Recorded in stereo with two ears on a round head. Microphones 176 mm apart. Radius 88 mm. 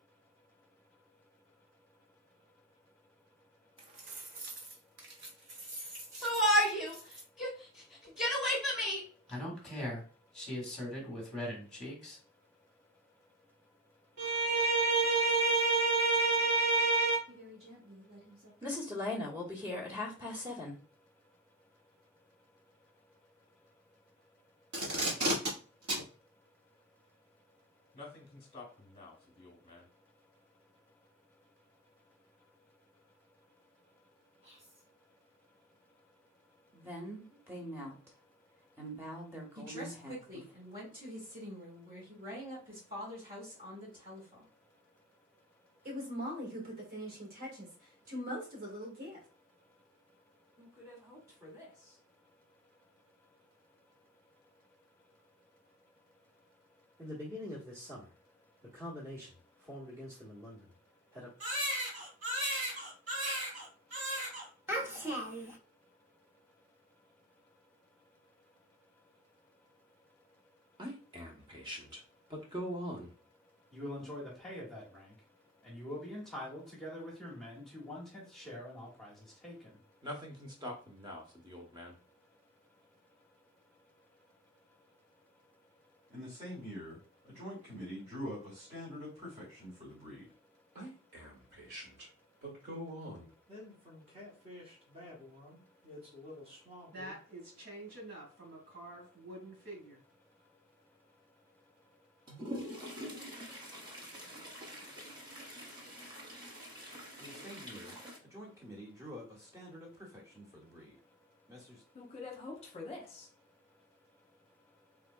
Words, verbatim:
Who are you? Get, get away from me! I don't care, she asserted with reddened cheeks. Missus Delano will be here at half past seven. Nothing can stop him now, said the old man. Yes. Then they knelt and bowed their golden heads. He dressed quickly and went to his sitting room, where he rang up his father's house on the telephone. It was Molly who put the finishing touches to most of the little gift. Who could have hoped for this? In the beginning of this summer, the combination formed against them in London had a... Awesome. I am patient, but go on. You will enjoy the pay of that rank, and you will be entitled, together with your men, to one-tenth share in all prizes taken. Nothing can stop them now, said the old man. In the same year, a joint committee drew up a standard of perfection for the breed. I am patient, but go on. Then from catfish to Babylon, it's a little swampy. That is change enough from a carved wooden figure. In the same year, a joint committee drew up a standard of perfection for the breed. Messrs. Who could have hoped for this?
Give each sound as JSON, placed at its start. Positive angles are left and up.
{"t": 3.8, "sound": "keys jangling", "side_deg": -25, "distance_m": 0.6}
{"t": 6.2, "sound": "a shout", "side_deg": -5, "distance_m": 1.4}
{"t": 9.3, "sound": "a man speaking", "side_deg": 5, "distance_m": 1.7}
{"t": 14.2, "sound": "a violin", "side_deg": -60, "distance_m": 1.8}
{"t": 17.3, "sound": "a woman speaking", "side_deg": -55, "distance_m": 1.4}
{"t": 18.6, "sound": "a woman speaking", "side_deg": -20, "distance_m": 1.2}
{"t": 24.7, "sound": "tape being pulled", "side_deg": -60, "distance_m": 1.5}
{"t": 27.9, "sound": "a man speaking", "side_deg": 25, "distance_m": 1.0}
{"t": 34.4, "sound": "whispering", "side_deg": -30, "distance_m": 1.2}
{"t": 36.7, "sound": "a woman speaking", "side_deg": -10, "distance_m": 0.8}
{"t": 39.5, "sound": "a woman speaking", "side_deg": -45, "distance_m": 1.9}
{"t": 45.9, "sound": "a woman speaking", "side_deg": -50, "distance_m": 1.5}
{"t": 50.6, "sound": "a woman speaking", "side_deg": -20, "distance_m": 1.8}
{"t": 57.0, "sound": "a man speaking", "side_deg": -15, "distance_m": 1.2}
{"t": 61.4, "sound": "a baby crying", "side_deg": -80, "distance_m": 2.0}
{"t": 64.7, "sound": "a child speaking", "side_deg": -10, "distance_m": 0.9}
{"t": 70.8, "sound": "a man speaking", "side_deg": -25, "distance_m": 0.8}
{"t": 73.7, "sound": "a man speaking", "side_deg": 0, "distance_m": 1.3}
{"t": 80.0, "sound": "a man speaking", "side_deg": -20, "distance_m": 0.8}
{"t": 86.1, "sound": "a man speaking", "side_deg": -35, "distance_m": 2.0}
{"t": 90.8, "sound": "a man speaking", "side_deg": -55, "distance_m": 2.0}
{"t": 93.5, "sound": "a man speaking", "side_deg": -30, "distance_m": 1.4}
{"t": 96.9, "sound": "a woman speaking", "side_deg": -70, "distance_m": 2.0}
{"t": 102.3, "sound": "a toilet flushing", "side_deg": -25, "distance_m": 0.9}
{"t": 107.2, "sound": "a man speaking", "side_deg": -15, "distance_m": 1.2}
{"t": 112.0, "sound": "a woman speaking", "side_deg": 30, "distance_m": 1.0}